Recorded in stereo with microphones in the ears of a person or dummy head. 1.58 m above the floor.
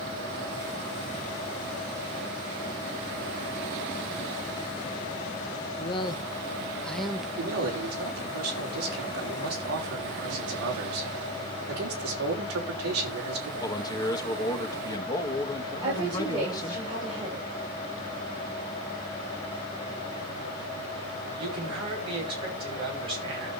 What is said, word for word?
Well, I am... You know that it's not the personal discount that we must offer in the presence of others. Against this bold interpretation there has been... Volunteers were ordered to be enrolled and... Every two days you had a head. You can hardly expect to understand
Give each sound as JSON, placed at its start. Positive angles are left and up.
{"t": 5.8, "sound": "a man speaking", "side_deg": 30, "distance_m": 1.5}
{"t": 7.4, "sound": "a man speaking", "side_deg": -60, "distance_m": 4.0}
{"t": 13.6, "sound": "a man speaking", "side_deg": 20, "distance_m": 1.8}
{"t": 15.8, "sound": "a woman speaking", "side_deg": -25, "distance_m": 8.0}
{"t": 21.4, "sound": "a man speaking", "side_deg": -30, "distance_m": 10.0}